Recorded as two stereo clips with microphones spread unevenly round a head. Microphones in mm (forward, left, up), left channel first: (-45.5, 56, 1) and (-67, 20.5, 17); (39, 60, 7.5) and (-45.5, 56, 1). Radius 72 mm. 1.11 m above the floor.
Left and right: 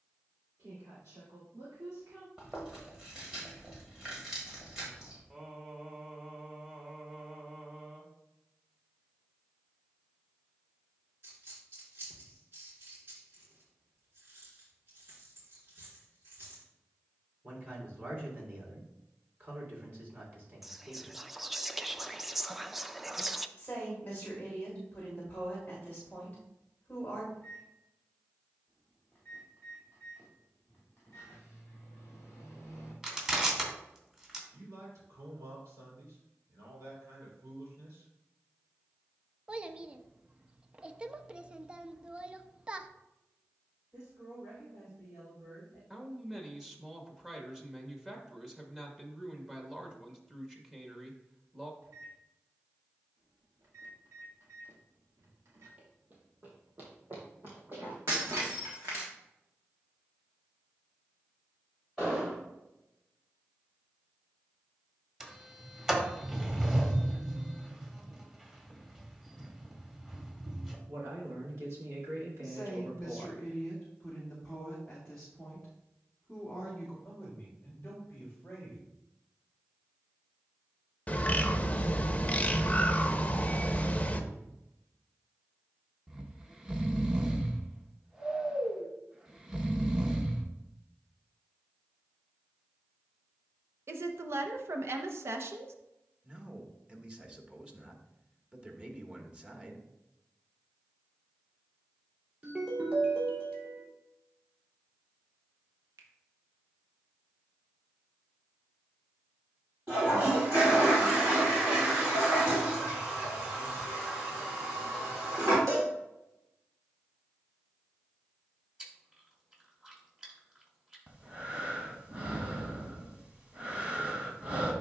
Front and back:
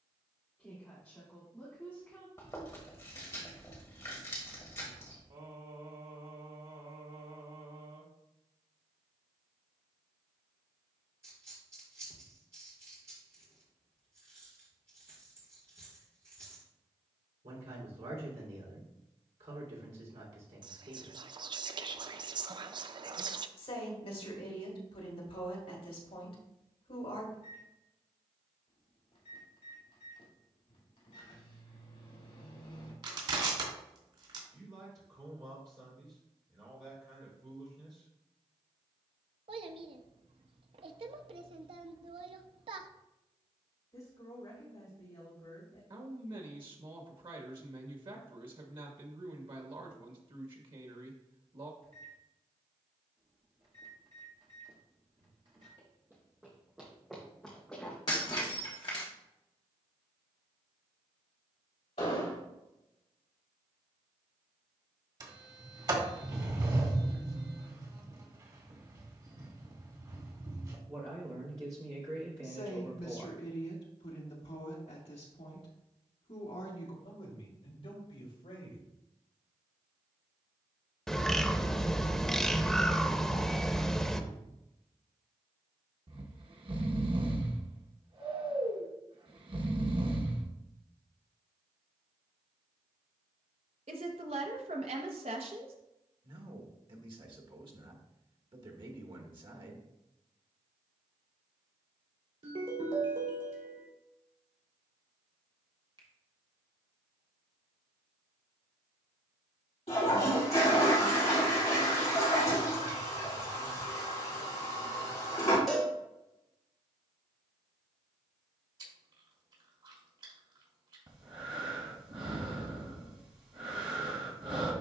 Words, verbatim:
K-Cut chuckled. Look who's come. Uh... One kind was larger than the other. Color differences not distinct. Say, Mister Idiot, put in the poet at this point. Who are... You like to comb up Sundays and all that kind of foolishness? Hola, miren. Estamos presentando a los pa. This girl recognized the yellow bird. How many small proprietors and manufacturers have not been ruined by large ones through chicanery, law? What I learn gives me a great advantage Say, over Mister Poar. Idiot, put in the poet at this point. Who are you? Come with me, and don't be afraid. Is it the letter from Emma Sessions? No, at least I suppose not. But there may be one inside.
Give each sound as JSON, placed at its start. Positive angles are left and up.
{"t": 0.6, "sound": "a woman speaking", "azimuth_deg": -75, "distance_m": 2.0}
{"t": 2.4, "sound": "chewing", "azimuth_deg": -55, "distance_m": 1.4}
{"t": 5.3, "sound": "singing", "azimuth_deg": 170, "distance_m": 2.0}
{"t": 11.2, "sound": "a dropped coin", "azimuth_deg": -105, "distance_m": 2.5}
{"t": 17.4, "sound": "a man speaking", "azimuth_deg": -165, "distance_m": 3.0}
{"t": 20.6, "sound": "whispering", "azimuth_deg": 150, "distance_m": 0.7}
{"t": 23.6, "sound": "a woman speaking", "azimuth_deg": 0, "distance_m": 2.0}
{"t": 27.3, "sound": "a microwave", "azimuth_deg": -10, "distance_m": 2.5}
{"t": 33.0, "sound": "crushing", "azimuth_deg": 165, "distance_m": 2.5}
{"t": 34.5, "sound": "a man speaking", "azimuth_deg": -115, "distance_m": 2.5}
{"t": 39.5, "sound": "a child speaking", "azimuth_deg": -165, "distance_m": 0.7}
{"t": 43.9, "sound": "a woman speaking", "azimuth_deg": -50, "distance_m": 3.5}
{"t": 45.9, "sound": "a man speaking", "azimuth_deg": 160, "distance_m": 1.4}
{"t": 51.8, "sound": "a microwave", "azimuth_deg": -115, "distance_m": 1.9}
{"t": 55.8, "sound": "running footsteps", "azimuth_deg": -115, "distance_m": 1.7}
{"t": 58.1, "sound": "breaking glass", "azimuth_deg": -60, "distance_m": 1.2}
{"t": 62.0, "sound": "an explosion", "azimuth_deg": -30, "distance_m": 3.0}
{"t": 65.2, "sound": "a sliding door", "azimuth_deg": 150, "distance_m": 1.5}
{"t": 70.9, "sound": "a man speaking", "azimuth_deg": -115, "distance_m": 2.0}
{"t": 72.4, "sound": "a woman speaking", "azimuth_deg": -25, "distance_m": 2.0}
{"t": 77.0, "sound": "a man speaking", "azimuth_deg": -10, "distance_m": 2.5}
{"t": 81.1, "sound": "a bird", "azimuth_deg": 90, "distance_m": 0.7}
{"t": 86.1, "sound": "snoring", "azimuth_deg": 165, "distance_m": 1.1}
{"t": 93.9, "sound": "a woman speaking", "azimuth_deg": -140, "distance_m": 0.9}
{"t": 96.2, "sound": "a man speaking", "azimuth_deg": 165, "distance_m": 1.6}
{"t": 102.4, "sound": "a ringtone", "azimuth_deg": -170, "distance_m": 3.0}
{"t": 106.0, "sound": "a finger snap", "azimuth_deg": -115, "distance_m": 0.9}
{"t": 109.9, "sound": "a toilet flushing", "azimuth_deg": -45, "distance_m": 2.5}
{"t": 115.7, "sound": "a cowbell", "azimuth_deg": -90, "distance_m": 1.4}
{"t": 118.8, "sound": "chewing", "azimuth_deg": 170, "distance_m": 3.0}
{"t": 121.1, "sound": "breathing", "azimuth_deg": -150, "distance_m": 1.6}